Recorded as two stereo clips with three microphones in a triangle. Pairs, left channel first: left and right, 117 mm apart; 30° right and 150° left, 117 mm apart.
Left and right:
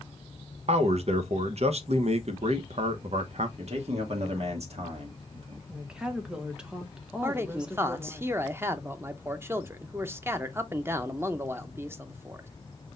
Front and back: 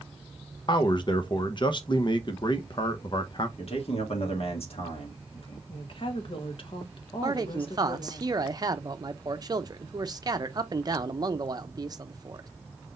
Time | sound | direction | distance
0.7 | a man speaking | 75° right | 0.9 m
3.6 | a man speaking | 65° right | 1.7 m
5.7 | a woman speaking | 10° right | 1.1 m
7.2 | a man speaking | 155° right | 0.7 m